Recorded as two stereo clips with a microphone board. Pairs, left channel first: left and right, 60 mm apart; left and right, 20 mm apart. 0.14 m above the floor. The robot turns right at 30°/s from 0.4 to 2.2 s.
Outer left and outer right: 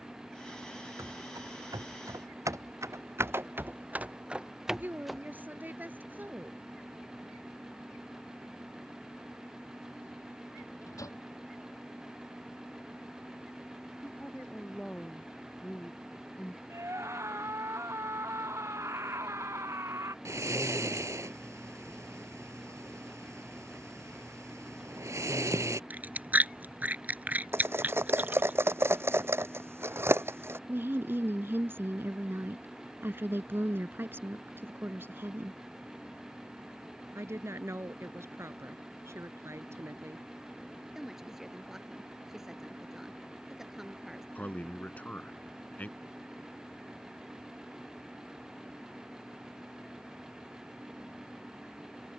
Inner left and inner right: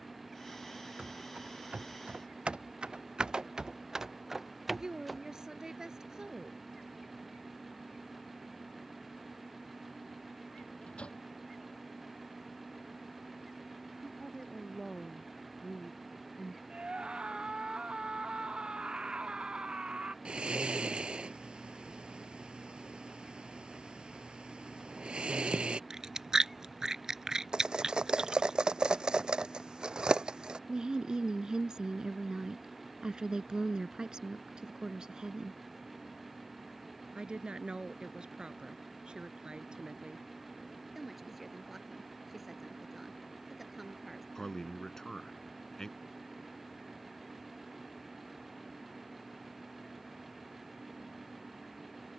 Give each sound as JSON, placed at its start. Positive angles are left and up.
{"t": 1.0, "sound": "running footsteps", "side_deg": -60}
{"t": 4.8, "sound": "a woman speaking", "side_deg": -30}
{"t": 10.6, "sound": "a microwave", "side_deg": 65}
{"t": 14.0, "sound": "a woman speaking", "side_deg": 15}
{"t": 16.7, "sound": "a scream", "side_deg": -50}
{"t": 20.2, "sound": "snoring", "side_deg": -60}
{"t": 25.9, "sound": "chewing", "side_deg": -25}
{"t": 27.5, "sound": "cutlery clinking", "side_deg": -40}
{"t": 30.7, "sound": "a woman speaking", "side_deg": -40}
{"t": 37.1, "sound": "a woman speaking", "side_deg": -50}
{"t": 41.0, "sound": "a woman speaking", "side_deg": -5}
{"t": 44.4, "sound": "a man speaking", "side_deg": 25}